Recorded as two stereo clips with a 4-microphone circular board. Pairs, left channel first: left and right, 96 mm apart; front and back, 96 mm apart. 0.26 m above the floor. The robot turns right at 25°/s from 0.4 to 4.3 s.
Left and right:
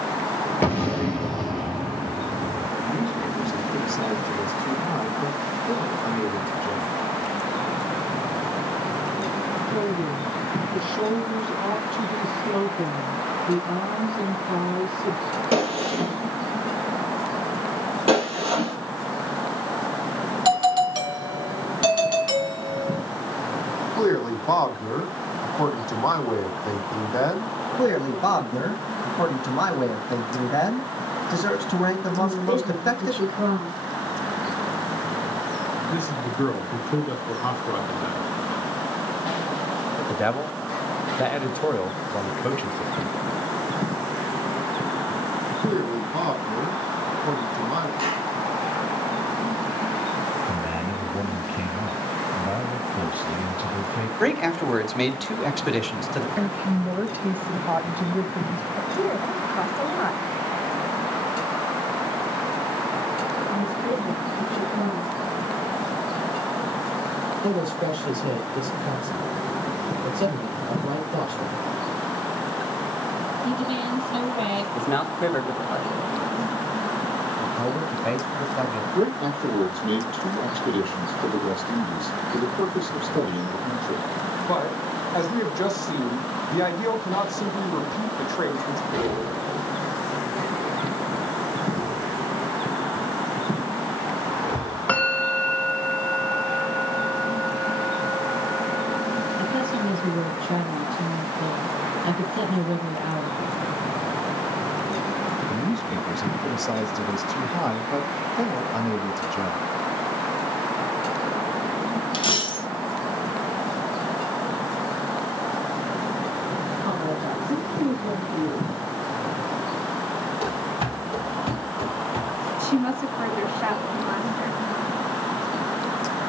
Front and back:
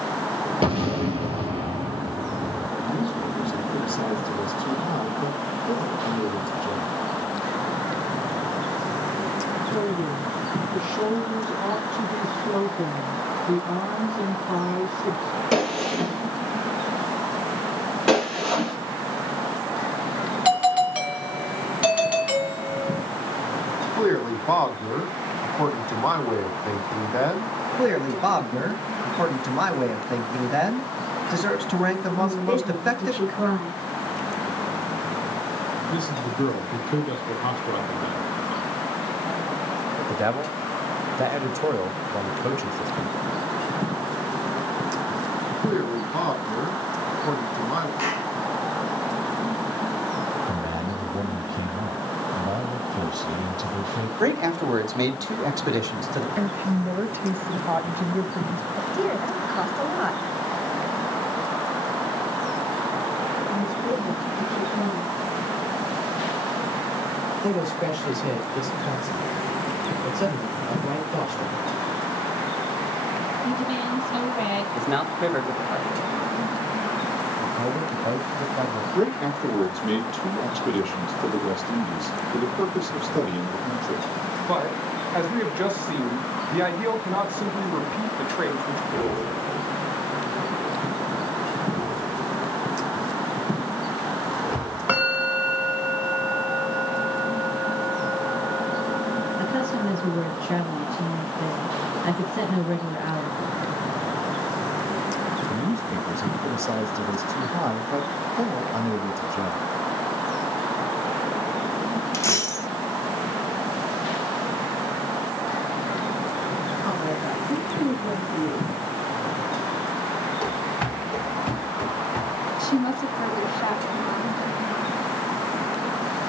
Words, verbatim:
The shoulders ought to be sloping, the arms and thighs subside. Clearly Bogner, according to my way of thinking, then. Clearly Bogner, according to my way of thinking, then, deserves to rank among the most effective. This is the girl who told us what hospital about. The devil? That editorial is on the coaching system. Clearly Bogner, according to my way. The man and the woman came up, and I looked closely into their face. Drake afterwards made two expeditions to the... Eric never tasted hot ginger cookies. Here, that costs a lot. Although specialist here, this is fancy. It's anyway, a bright gospel. He demands no red. His mouth quivered with pleasure. Over the base of the subject. Drake afterwards made two expeditions to the West Indies for the purpose of studying the country. But, as we have just seen, the ideal cannot simply repeat the traits which bore. Who were traveling to New York, I could set no regular hour for them. The newspapers have criticized it as too high, but they were unable to judge. I've got six years left for you. She must have heard their shouts and laughter.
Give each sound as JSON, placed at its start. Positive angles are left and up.
{"t": 0.6, "sound": "an explosion", "azimuth_deg": 160, "distance_m": 6.5}
{"t": 2.8, "sound": "a man speaking", "azimuth_deg": -20, "distance_m": 3.0}
{"t": 9.7, "sound": "a woman speaking", "azimuth_deg": -105, "distance_m": 7.5}
{"t": 15.5, "sound": "a gunshot", "azimuth_deg": -85, "distance_m": 3.0}
{"t": 20.4, "sound": "a doorbell", "azimuth_deg": -105, "distance_m": 3.0}
{"t": 24.0, "sound": "a man speaking", "azimuth_deg": 60, "distance_m": 2.0}
{"t": 27.8, "sound": "a man speaking", "azimuth_deg": 95, "distance_m": 1.4}
{"t": 32.1, "sound": "a woman speaking", "azimuth_deg": -105, "distance_m": 4.5}
{"t": 35.9, "sound": "a man speaking", "azimuth_deg": 25, "distance_m": 2.5}
{"t": 40.0, "sound": "a man speaking", "azimuth_deg": 150, "distance_m": 1.0}
{"t": 45.6, "sound": "a man speaking", "azimuth_deg": -70, "distance_m": 3.5}
{"t": 48.0, "sound": "a clap", "azimuth_deg": -105, "distance_m": 6.5}
{"t": 50.5, "sound": "a man speaking", "azimuth_deg": -160, "distance_m": 1.6}
{"t": 54.2, "sound": "a man speaking", "azimuth_deg": 180, "distance_m": 1.4}
{"t": 56.4, "sound": "a woman speaking", "azimuth_deg": -140, "distance_m": 1.0}
{"t": 58.8, "sound": "a woman speaking", "azimuth_deg": 85, "distance_m": 1.2}
{"t": 63.5, "sound": "a woman speaking", "azimuth_deg": -80, "distance_m": 5.0}
{"t": 67.4, "sound": "a man speaking", "azimuth_deg": -95, "distance_m": 6.0}
{"t": 73.4, "sound": "a woman speaking", "azimuth_deg": -100, "distance_m": 8.0}
{"t": 74.7, "sound": "a man speaking", "azimuth_deg": 110, "distance_m": 1.1}
{"t": 77.4, "sound": "a man speaking", "azimuth_deg": 180, "distance_m": 1.5}
{"t": 78.9, "sound": "a man speaking", "azimuth_deg": -90, "distance_m": 6.0}
{"t": 84.5, "sound": "a man speaking", "azimuth_deg": 115, "distance_m": 1.8}
{"t": 88.9, "sound": "breathing", "azimuth_deg": -95, "distance_m": 4.5}
{"t": 94.9, "sound": "a bell", "azimuth_deg": 140, "distance_m": 1.1}
{"t": 99.4, "sound": "a woman speaking", "azimuth_deg": -110, "distance_m": 6.0}
{"t": 105.5, "sound": "a man speaking", "azimuth_deg": -175, "distance_m": 1.0}
{"t": 112.1, "sound": "a dropped coin", "azimuth_deg": 60, "distance_m": 1.1}
{"t": 116.8, "sound": "a woman speaking", "azimuth_deg": -80, "distance_m": 4.0}
{"t": 120.4, "sound": "running footsteps", "azimuth_deg": -80, "distance_m": 4.0}
{"t": 122.6, "sound": "a woman speaking", "azimuth_deg": -30, "distance_m": 2.5}